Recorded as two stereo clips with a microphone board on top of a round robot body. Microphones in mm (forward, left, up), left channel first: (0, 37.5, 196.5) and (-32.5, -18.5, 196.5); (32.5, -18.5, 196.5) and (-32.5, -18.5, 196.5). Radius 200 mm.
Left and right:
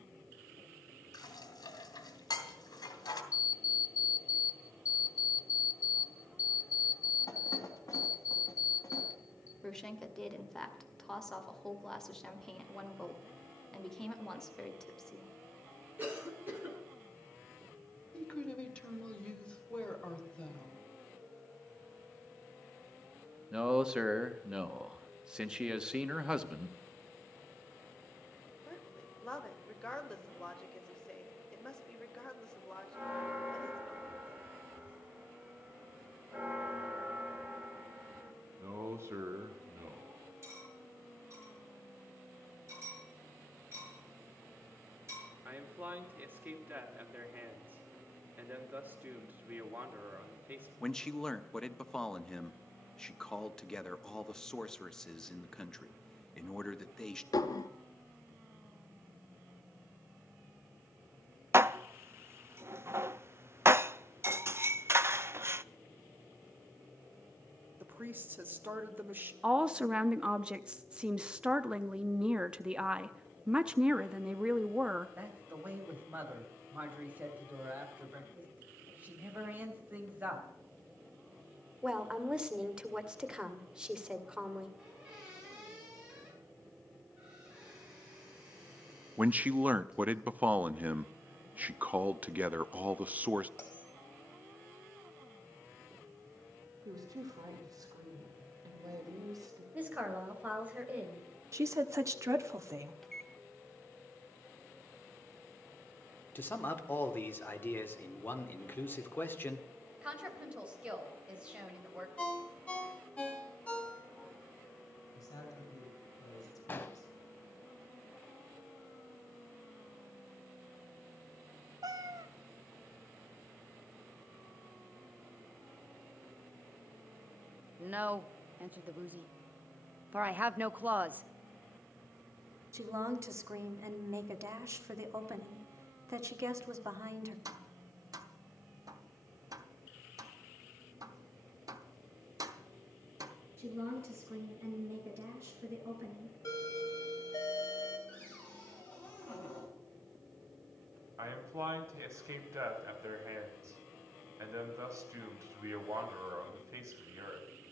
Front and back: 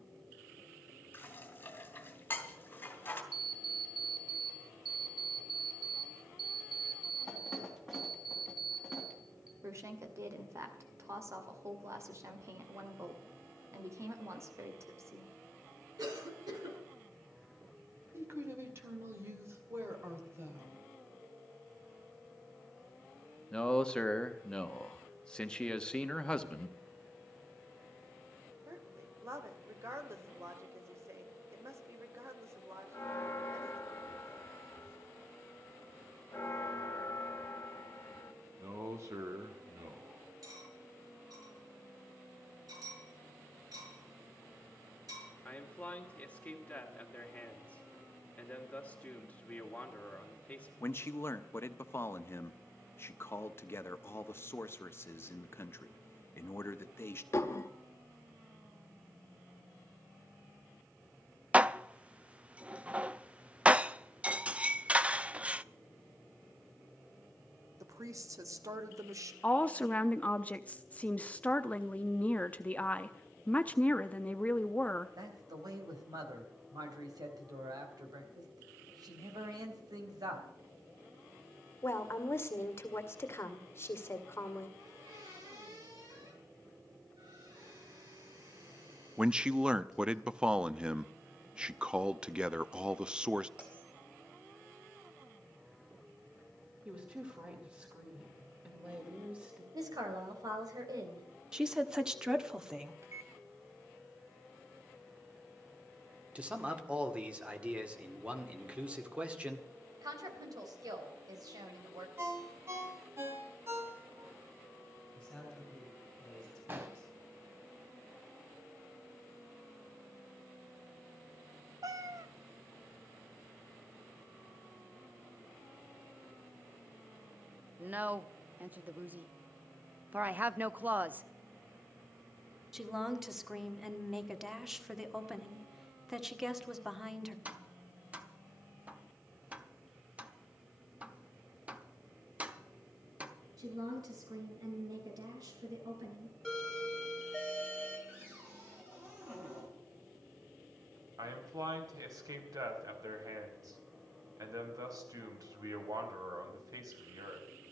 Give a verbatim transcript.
Grushenka did, in fact, toss off a whole glass of champagne at one gulp, and became at once very tipsy. Secret of eternal youth, where art thou? No, sir, no. Since she has seen her husband. Certainly, love it, regardless of logic, as you say. It must be regardless of logic. No, sir, no. I am flying to escape death at their hands, and am thus doomed to be a wanderer on the face of... When she learnt what had befallen him, she called together all the sorceresses in the country, in order that they should... The priest has started the machine. All surrounding objects seemed startlingly near to the eye, much nearer than they really were. That's the way with Mother, Marjorie said to Dora after breakfast. She never ends things up. Well, I'm listening to what's to come, she said calmly. When she learnt what had befallen him, she called together all the source. He was too frightened to scream and lay very still. Miss Carlyle follows her in. She said such dreadful thing. To sum up all these ideas in one inclusive question, contrapuntal skill is shown in the work. No, answered the Woozy, for I have no claws. She longed to scream and make a dash for the opening that she guessed was behind her. She longed to scream and make a dash for the opening. I am flying to escape death at their hands, and am thus doomed to be a wanderer on the face of the earth.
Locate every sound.
1.1 s dishes clattering: 60° left, 2 m
3.3 s an alarm clock: 95° left, 3 m
9.6 s a woman speaking: 140° left, 2 m
16.0 s a cough: 175° left, 6.5 m
18.1 s a woman speaking: 130° left, 3 m
23.5 s a man speaking: 60° right, 1.5 m
28.7 s a woman speaking: 135° left, 2.0 m
32.9 s a bell: 55° right, 2 m
38.6 s a man speaking: 155° right, 2 m
40.4 s cutlery clinking: 165° right, 6.5 m
45.5 s a man speaking: 65° right, 2.5 m
50.8 s a man speaking: 20° right, 1.2 m
57.3 s dishes clattering: 45° left, 1.2 m
61.5 s dishes clattering: 120° right, 0.7 m
67.8 s a woman speaking: 175° right, 1.8 m
69.4 s a woman speaking: 55° right, 0.9 m
75.2 s a man speaking: 175° left, 3.5 m
81.8 s a woman speaking: 45° right, 2 m
84.8 s a squeak: 165° left, 7.5 m
89.2 s a man speaking: 125° right, 0.8 m
93.6 s a bell: 110° left, 4.5 m
96.8 s a woman speaking: 115° right, 2.5 m
99.7 s a woman speaking: 175° left, 4 m
101.5 s a woman speaking: 105° right, 1.7 m
103.0 s a microwave: 145° left, 1.9 m
106.3 s a man speaking: 110° left, 2 m
110.0 s a woman speaking: 165° left, 4 m
112.2 s a ringtone: 130° left, 3 m
115.2 s a man speaking: 90° left, 5 m
116.7 s an explosion: 120° left, 0.5 m
121.8 s a cat meowing: 145° right, 0.8 m
127.8 s a woman speaking: 150° right, 0.8 m
132.7 s a woman speaking: 95° right, 1.9 m
137.4 s tapping: 110° right, 1.2 m
143.6 s a woman speaking: 170° right, 8 m
146.4 s a doorbell: 90° left, 4.5 m
148.1 s a cupboard door: 125° left, 7 m
151.2 s a man speaking: 160° right, 3.5 m